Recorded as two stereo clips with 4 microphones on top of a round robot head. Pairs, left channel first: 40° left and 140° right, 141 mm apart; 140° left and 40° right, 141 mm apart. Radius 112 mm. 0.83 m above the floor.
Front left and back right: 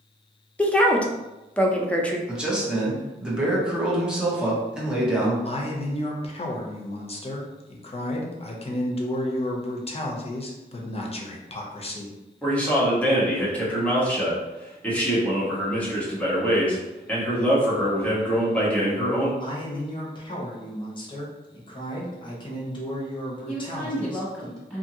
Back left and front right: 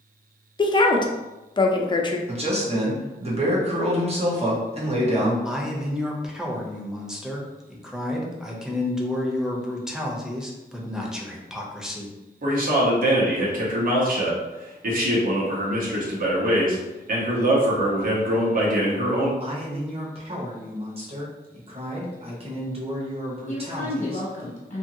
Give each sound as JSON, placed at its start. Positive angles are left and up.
{"t": 0.6, "sound": "a woman speaking", "azimuth_deg": 115, "distance_m": 0.5}
{"t": 2.3, "sound": "a man speaking", "azimuth_deg": -55, "distance_m": 1.1}
{"t": 5.5, "sound": "a man speaking", "azimuth_deg": 40, "distance_m": 0.7}
{"t": 12.4, "sound": "a man speaking", "azimuth_deg": -40, "distance_m": 1.1}
{"t": 19.4, "sound": "a man speaking", "azimuth_deg": -5, "distance_m": 1.0}
{"t": 23.5, "sound": "a woman speaking", "azimuth_deg": 120, "distance_m": 1.1}